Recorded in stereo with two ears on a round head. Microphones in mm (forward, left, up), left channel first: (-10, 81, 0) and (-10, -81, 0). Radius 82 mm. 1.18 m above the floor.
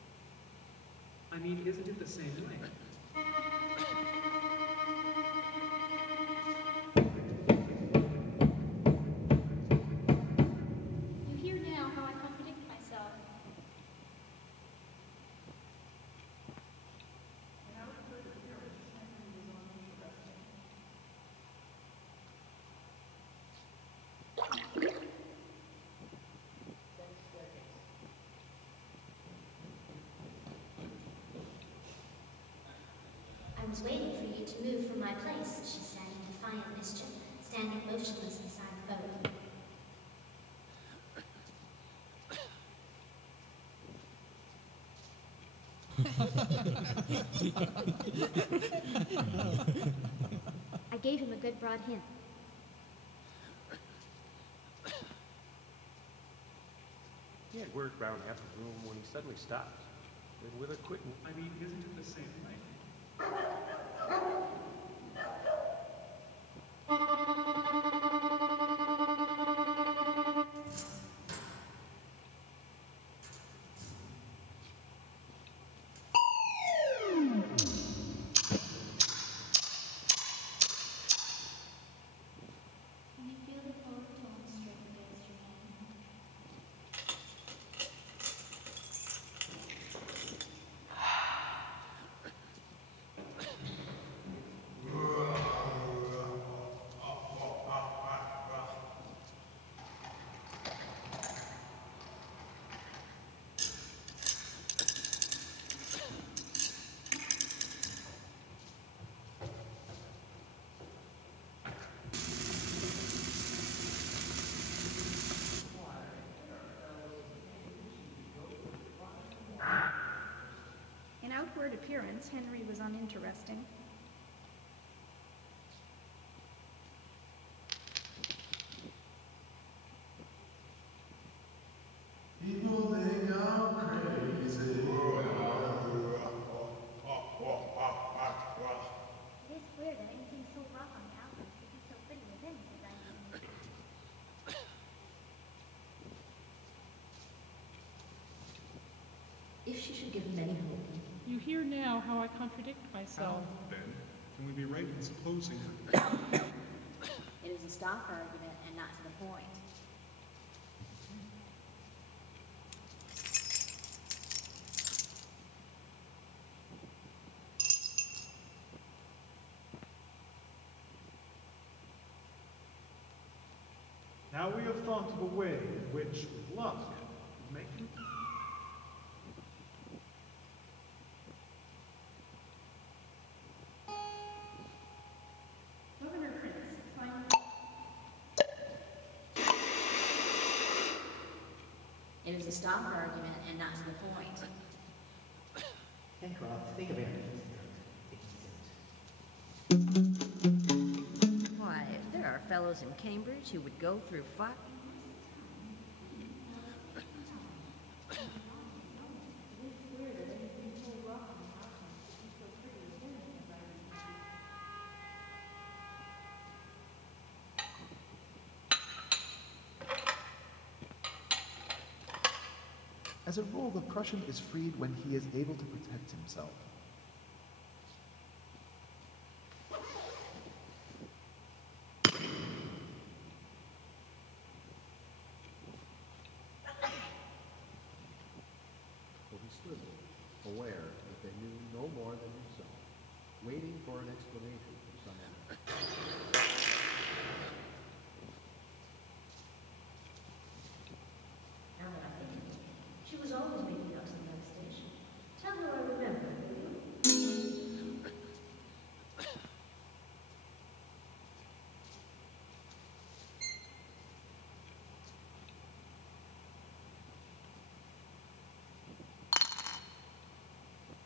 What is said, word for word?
I mean, isn't it the same way? You hear now how I contradict myself. And now it's good to hear what you said when you was on interesting. Six decades. I was waiting for you to move from my place, she said in defiant mischief, standing motionless beside the boat. I gave him a good broad hint. He had worked round half the room when he suddenly stopped. Then with a quick... I mean, isn't it the same way? Can you feel the cold tones strip against your hand? In outward appearance, Henry was uninteresting. People think I'm crazy. It is queer that anything so rough on the outside could be so pretty within, said Irene. If she should give him any hope. You hear now how I contradict myself. How, then, can we be right in supposing her? It is a stock argument and not to the point. Now we have thought of a way in which, with luck, we make him... Governor Prince, finally... It is a stock argument and not to the point. Pencroft, think of Aaron for a minute. Why, there are fellows in Cambridge who would go through fire... It is queer that anything so rough on the outside could be so pretty within, said Irene. As a rule, the Prussian is freed when he is able to protect himself. For he stood there, aware that they knew no more than himself, waiting for an explanation from someone else. Now that I think of it, she was always making up some nice dish. Tell her I remembered, will you?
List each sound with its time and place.
1.3 s a man speaking: 60° left (ahead or behind), 3 m
3.1 s a violin: 50° left (ahead or behind), 1.7 m
7.0 s hammering: 30° left (ahead or behind), 0.9 m
11.2 s a woman speaking: 30° left (ahead or behind), 3.5 m
17.6 s a woman speaking: 10° left (ahead or behind), 8 m
24.4 s a splash: 60° right (ahead or behind), 0.7 m
27.0 s footsteps: 10° left (ahead or behind), 4.5 m; by 33.8 s 65° right (ahead or behind), 2.5 m
33.6 s a woman speaking: 55° right (ahead or behind), 6.5 m
39.2 s a drawer: 30° right (ahead or behind), 0.6 m
45.9 s laughter: 35° right (ahead or behind), 0.7 m
50.9 s a woman speaking: 45° left (ahead or behind), 0.7 m
57.5 s a man speaking: 20° right (ahead or behind), 1.2 m
61.2 s a man speaking: 65° left (ahead or behind), 3 m
63.2 s a dog barking: 70° left (ahead or behind), 3 m
66.9 s a violin: 25° right (ahead or behind), 0.5 m
70.5 s a cupboard door: 55° right (ahead or behind), 4.5 m
76.1 s crushing: 45° left (ahead or behind), 0.8 m
77.6 s ticking: 40° right (ahead or behind), 3.5 m
83.2 s a woman speaking: 35° right (ahead or behind), 3.5 m
86.9 s keys jangling: 10° right (ahead or behind), 1.0 m
89.5 s a pop: 40° right (ahead or behind), 6 m
93.2 s footsteps: 55° right (ahead or behind), 5.5 m; by 95.6 s 45° right (ahead or behind), 6 m
94.8 s laughter: 85° right, 9.5 m
99.8 s typing on a keyboard: 10° left (ahead or behind), 6.5 m
103.6 s tapping: 35° right (ahead or behind), 3 m
108.0 s running footsteps: 15° right (ahead or behind), 7 m; by 113.1 s 40° right (ahead or behind), 6 m
112.1 s frying: 55° right (ahead or behind), 1.0 m
115.7 s a woman speaking: 10° left (ahead or behind), 8.5 m
119.6 s breathing: 20° left (ahead or behind), 1.6 m
121.2 s a woman speaking: 55° right (ahead or behind), 1.2 m
127.7 s a pop: 45° right (ahead or behind), 1.0 m
132.4 s singing: 85° right, 7.5 m
134.7 s laughter: 40° right (ahead or behind), 1.9 m
139.4 s a woman speaking: 15° left (ahead or behind), 3 m
143.4 s a drawer: 45° right (ahead or behind), 9.5 m
149.7 s a woman speaking: 55° right (ahead or behind), 3.5 m
151.3 s a woman speaking: 35° right (ahead or behind), 0.9 m
153.2 s a man speaking: 60° left (ahead or behind), 2.5 m
155.9 s a cough: 30° right (ahead or behind), 0.6 m
157.4 s a woman speaking: 10° left (ahead or behind), 1.9 m
160.8 s breathing: 45° left (ahead or behind), 2.5 m
162.7 s keys jangling: 50° left (ahead or behind), 0.7 m
167.6 s a dropped coin: 25° right (ahead or behind), 0.7 m
174.3 s a man speaking: 10° right (ahead or behind), 3.5 m
178.0 s a cat meowing: 70° right (ahead or behind), 7.5 m
183.9 s a guitar: 5° left (ahead or behind), 4 m
186.0 s a woman speaking: 45° right (ahead or behind), 3 m
187.3 s ticking: 35° left (ahead or behind), 0.6 m
189.4 s breathing: 40° left (ahead or behind), 1.0 m
192.2 s a woman speaking: 65° right (ahead or behind), 3.5 m
196.2 s a man speaking: 5° right (ahead or behind), 3.5 m
199.7 s a guitar: 35° left (ahead or behind), 0.7 m
201.6 s a woman speaking: 70° left (ahead or behind), 0.8 m
204.7 s a woman speaking: 80° right, 10 m
209.5 s a woman speaking: 25° right (ahead or behind), 3 m
213.9 s a trumpet: 15° right (ahead or behind), 8 m
217.6 s dishes clattering: 5° right (ahead or behind), 0.9 m
223.3 s a man speaking: 20° left (ahead or behind), 1.2 m
229.5 s a zipper: 65° left (ahead or behind), 1.7 m
232.0 s breaking glass: 65° right (ahead or behind), 1.6 m
236.6 s a sneeze: 70° left (ahead or behind), 2 m
239.3 s a man speaking: 20° right (ahead or behind), 1.3 m
245.7 s a bird: 65° right (ahead or behind), 3 m
251.8 s a woman speaking: 55° right (ahead or behind), 6.5 m
257.0 s a clunk: 15° left (ahead or behind), 1.1 m
263.4 s a violin: 50° right (ahead or behind), 0.7 m
269.3 s a dropped coin: 15° left (ahead or behind), 0.5 m